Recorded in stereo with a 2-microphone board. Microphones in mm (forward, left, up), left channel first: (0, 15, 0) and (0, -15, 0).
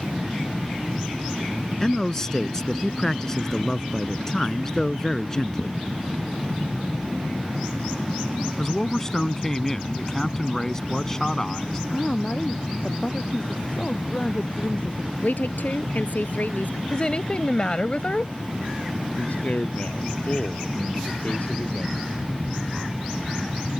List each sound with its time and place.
1.8 s a man speaking: 20° left (ahead or behind)
8.6 s a man speaking: 20° left (ahead or behind)
11.9 s a woman speaking: 35° left (ahead or behind)
15.2 s a woman speaking: 60° left (ahead or behind)
16.9 s a woman speaking: 35° left (ahead or behind)
19.2 s a man speaking: 50° left (ahead or behind)